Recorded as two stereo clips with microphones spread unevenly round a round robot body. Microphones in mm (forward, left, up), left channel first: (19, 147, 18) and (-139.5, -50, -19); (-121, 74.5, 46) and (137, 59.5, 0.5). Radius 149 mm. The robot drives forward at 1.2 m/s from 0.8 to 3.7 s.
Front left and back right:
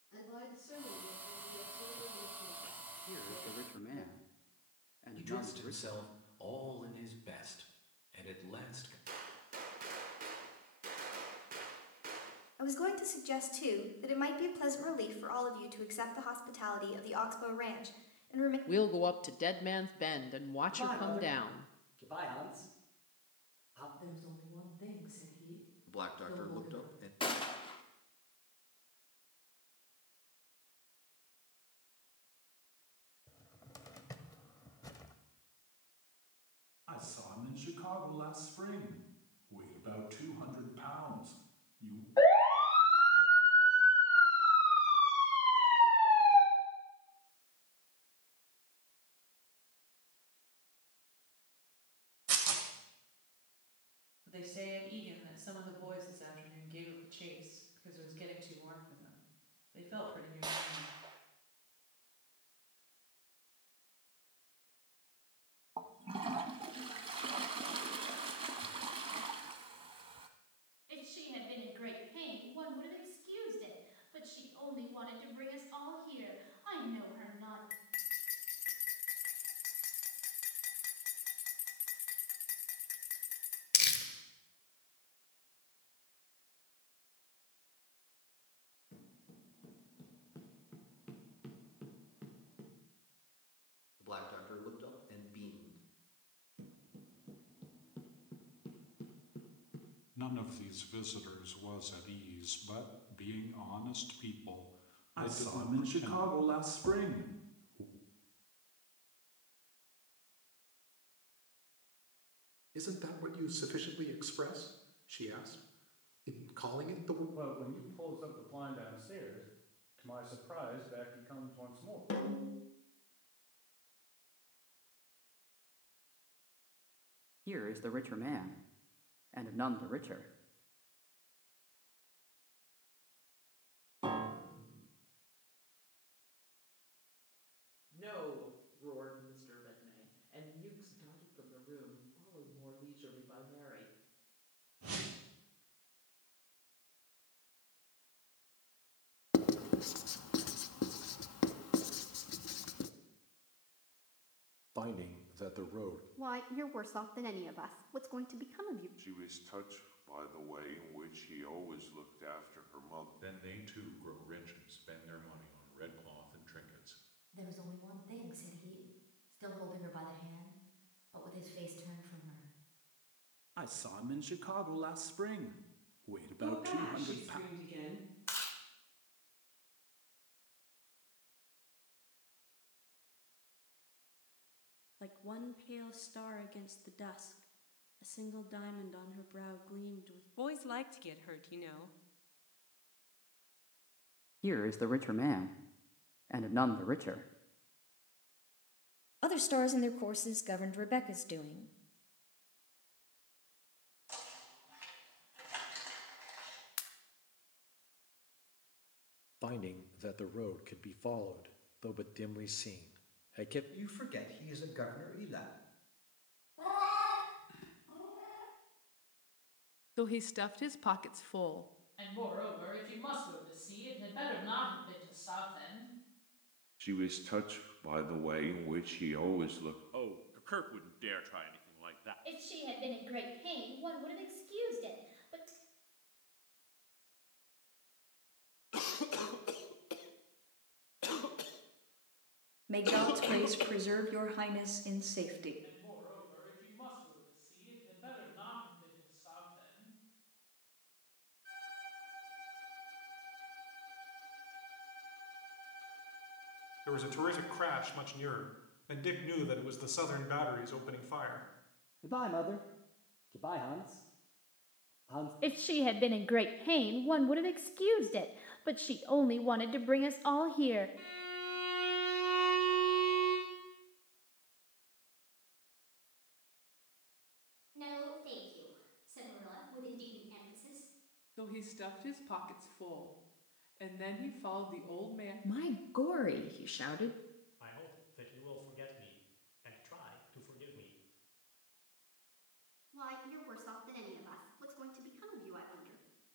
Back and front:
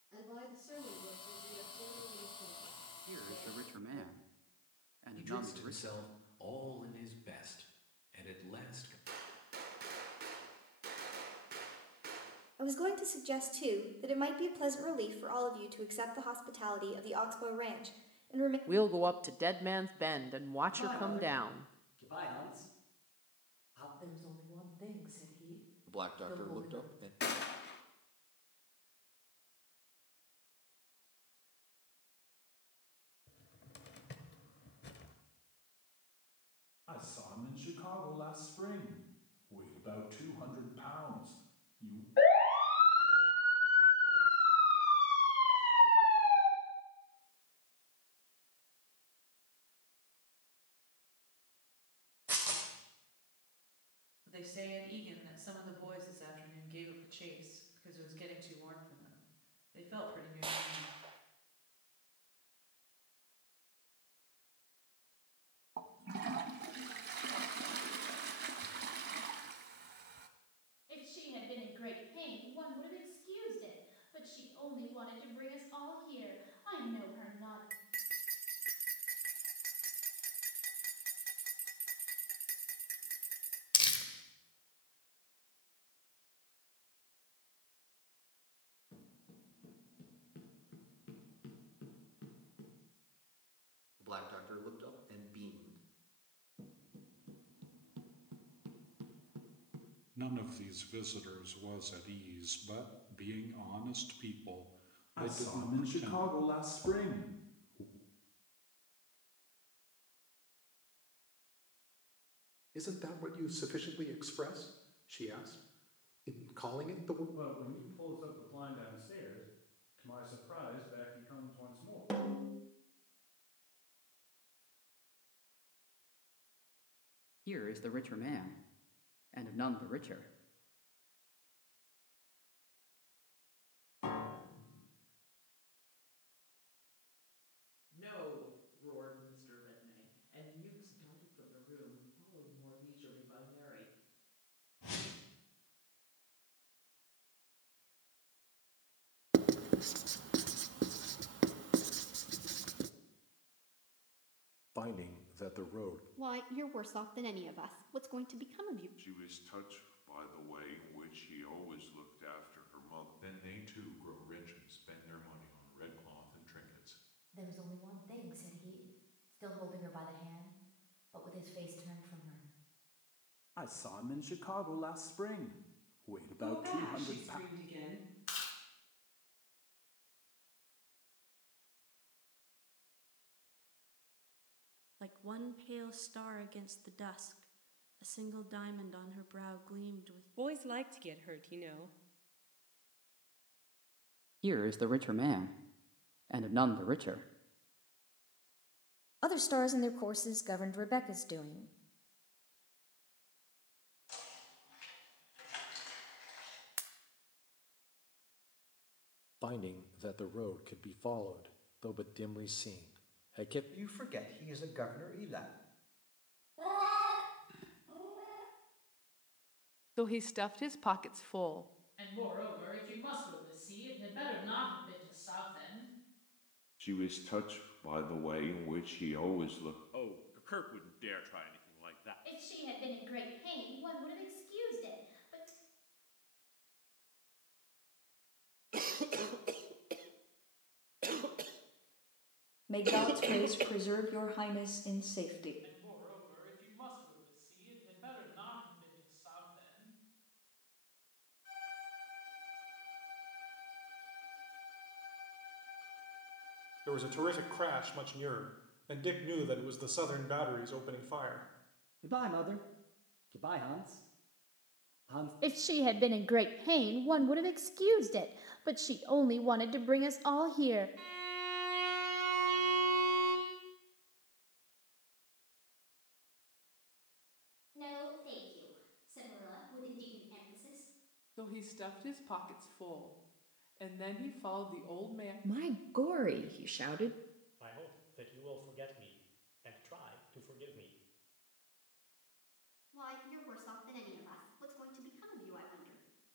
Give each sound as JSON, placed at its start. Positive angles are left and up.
{"t": 0.1, "sound": "a woman speaking", "azimuth_deg": 75, "distance_m": 7.0}
{"t": 3.1, "sound": "a man speaking", "azimuth_deg": -10, "distance_m": 1.8}
{"t": 5.2, "sound": "a man speaking", "azimuth_deg": 120, "distance_m": 3.5}
{"t": 9.1, "sound": "a gunshot", "azimuth_deg": -65, "distance_m": 0.9}
{"t": 12.6, "sound": "a woman speaking", "azimuth_deg": 65, "distance_m": 2.0}
{"t": 18.7, "sound": "a woman speaking", "azimuth_deg": 30, "distance_m": 0.6}
{"t": 20.7, "sound": "a man speaking", "azimuth_deg": 145, "distance_m": 7.5}
{"t": 24.0, "sound": "a woman speaking", "azimuth_deg": 85, "distance_m": 4.5}
{"t": 25.9, "sound": "a man speaking", "azimuth_deg": 40, "distance_m": 1.2}
{"t": 27.2, "sound": "a gunshot", "azimuth_deg": 125, "distance_m": 1.4}
{"t": 33.3, "sound": "a cupboard door", "azimuth_deg": 130, "distance_m": 1.3}
{"t": 36.9, "sound": "a man speaking", "azimuth_deg": -105, "distance_m": 4.5}
{"t": 42.2, "sound": "a siren", "azimuth_deg": 125, "distance_m": 5.0}
{"t": 52.3, "sound": "tearing paper", "azimuth_deg": -85, "distance_m": 2.0}
{"t": 54.3, "sound": "a woman speaking", "azimuth_deg": -65, "distance_m": 3.5}
{"t": 60.4, "sound": "a gunshot", "azimuth_deg": -65, "distance_m": 0.8}
{"t": 65.8, "sound": "a toilet flushing", "azimuth_deg": -55, "distance_m": 0.6}
{"t": 70.9, "sound": "a woman speaking", "azimuth_deg": -105, "distance_m": 6.0}
{"t": 77.7, "sound": "cutlery clinking", "azimuth_deg": 50, "distance_m": 1.1}
{"t": 83.7, "sound": "crumpling", "azimuth_deg": 105, "distance_m": 1.6}
{"t": 88.9, "sound": "footsteps", "azimuth_deg": 105, "distance_m": 3.0}
{"t": 94.0, "sound": "a man speaking", "azimuth_deg": 10, "distance_m": 3.0}
{"t": 96.6, "sound": "footsteps", "azimuth_deg": -85, "distance_m": 0.9}
{"t": 100.2, "sound": "a man speaking", "azimuth_deg": 40, "distance_m": 1.8}
{"t": 105.2, "sound": "a man speaking", "azimuth_deg": -130, "distance_m": 1.7}
{"t": 106.8, "sound": "a thud", "azimuth_deg": -80, "distance_m": 2.0}
{"t": 112.8, "sound": "a man speaking", "azimuth_deg": -90, "distance_m": 1.8}
{"t": 117.3, "sound": "a man speaking", "azimuth_deg": 145, "distance_m": 3.5}
{"t": 122.1, "sound": "a snare drum", "azimuth_deg": 85, "distance_m": 3.0}
{"t": 127.5, "sound": "a man speaking", "azimuth_deg": -170, "distance_m": 1.0}
{"t": 134.0, "sound": "a piano", "azimuth_deg": 160, "distance_m": 1.6}
{"t": 137.9, "sound": "a woman speaking", "azimuth_deg": 150, "distance_m": 8.5}
{"t": 144.8, "sound": "a whoosh", "azimuth_deg": -160, "distance_m": 4.5}
{"t": 149.3, "sound": "writing", "azimuth_deg": 20, "distance_m": 0.5}
{"t": 154.8, "sound": "a man speaking", "azimuth_deg": -95, "distance_m": 0.9}
{"t": 156.2, "sound": "a woman speaking", "azimuth_deg": -55, "distance_m": 0.7}
{"t": 159.0, "sound": "a man speaking", "azimuth_deg": 160, "distance_m": 1.8}
{"t": 163.2, "sound": "a man speaking", "azimuth_deg": -160, "distance_m": 3.0}
{"t": 167.3, "sound": "a woman speaking", "azimuth_deg": -85, "distance_m": 4.0}
{"t": 173.6, "sound": "a man speaking", "azimuth_deg": -100, "distance_m": 1.0}
{"t": 176.4, "sound": "a woman speaking", "azimuth_deg": -65, "distance_m": 9.0}
{"t": 178.3, "sound": "chewing", "azimuth_deg": 135, "distance_m": 2.5}
{"t": 185.0, "sound": "a woman speaking", "azimuth_deg": -5, "distance_m": 0.7}
{"t": 190.4, "sound": "a woman speaking", "azimuth_deg": 45, "distance_m": 0.8}
{"t": 194.4, "sound": "a man speaking", "azimuth_deg": -35, "distance_m": 0.5}
{"t": 199.2, "sound": "a woman speaking", "azimuth_deg": 95, "distance_m": 0.9}
{"t": 204.1, "sound": "knocking", "azimuth_deg": 150, "distance_m": 4.5}
{"t": 206.8, "sound": "a pop", "azimuth_deg": 75, "distance_m": 1.0}
{"t": 209.4, "sound": "a man speaking", "azimuth_deg": 100, "distance_m": 0.6}
{"t": 213.7, "sound": "a man speaking", "azimuth_deg": 90, "distance_m": 3.0}
{"t": 216.6, "sound": "a cat meowing", "azimuth_deg": 70, "distance_m": 3.0}
{"t": 220.0, "sound": "a woman speaking", "azimuth_deg": 80, "distance_m": 0.6}
{"t": 222.0, "sound": "a woman speaking", "azimuth_deg": 125, "distance_m": 5.0}
{"t": 226.8, "sound": "a man speaking", "azimuth_deg": -115, "distance_m": 0.7}
{"t": 229.9, "sound": "a man speaking", "azimuth_deg": -130, "distance_m": 0.8}
{"t": 232.2, "sound": "a woman speaking", "azimuth_deg": 165, "distance_m": 3.5}
{"t": 235.5, "sound": "a clink", "azimuth_deg": -75, "distance_m": 3.5}
{"t": 238.7, "sound": "a cough", "azimuth_deg": 30, "distance_m": 1.2}
{"t": 242.7, "sound": "a woman speaking", "azimuth_deg": -105, "distance_m": 1.5}
{"t": 245.6, "sound": "a woman speaking", "azimuth_deg": -30, "distance_m": 4.0}
{"t": 251.4, "sound": "a violin", "azimuth_deg": 180, "distance_m": 5.0}
{"t": 256.9, "sound": "a man speaking", "azimuth_deg": 65, "distance_m": 2.0}
{"t": 262.0, "sound": "a man speaking", "azimuth_deg": -30, "distance_m": 0.8}
{"t": 265.4, "sound": "a woman speaking", "azimuth_deg": -40, "distance_m": 0.5}
{"t": 271.0, "sound": "a violin", "azimuth_deg": -40, "distance_m": 3.0}
{"t": 277.8, "sound": "a woman speaking", "azimuth_deg": -100, "distance_m": 9.5}
{"t": 281.4, "sound": "a woman speaking", "azimuth_deg": 100, "distance_m": 1.8}
{"t": 285.4, "sound": "a woman speaking", "azimuth_deg": 20, "distance_m": 0.8}
{"t": 287.6, "sound": "a man speaking", "azimuth_deg": 60, "distance_m": 3.5}
{"t": 292.9, "sound": "a woman speaking", "azimuth_deg": -150, "distance_m": 6.0}